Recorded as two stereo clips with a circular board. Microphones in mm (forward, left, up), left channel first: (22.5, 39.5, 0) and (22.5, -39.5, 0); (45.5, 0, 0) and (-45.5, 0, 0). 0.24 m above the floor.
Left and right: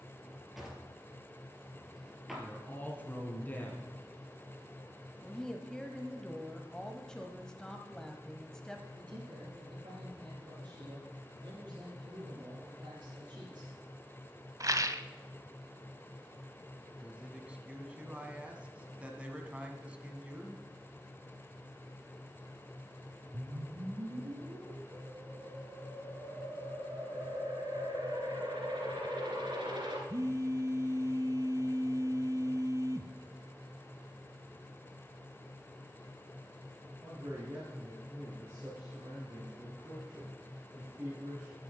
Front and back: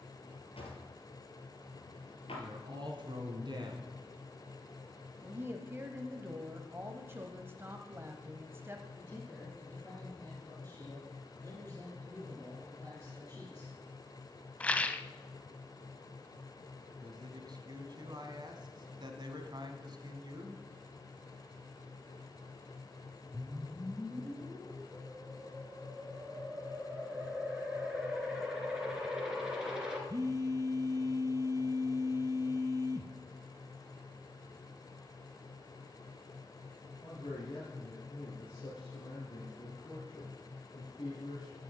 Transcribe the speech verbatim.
We are all thrown down. When he appeared in the door, all the children stopped laughing and stepped together to find the handcuff shield. Others went through the wall past their cheeks. Does it excuse you, I asked, that they were trying to skin you? Very definite with such surroundings, with torture, and feverish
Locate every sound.
0.2 s a drawer: 5° right, 2 m
2.4 s a man speaking: 155° left, 2 m
5.2 s a woman speaking: 160° left, 1.0 m
9.0 s a man speaking: 65° right, 5.5 m
14.6 s a rattle: 70° right, 0.6 m
17.0 s a man speaking: 160° right, 1.5 m
23.3 s a whoosh: 100° right, 2.5 m
30.1 s a phone buzzing: 130° right, 0.7 m
37.0 s a man speaking: 30° right, 3 m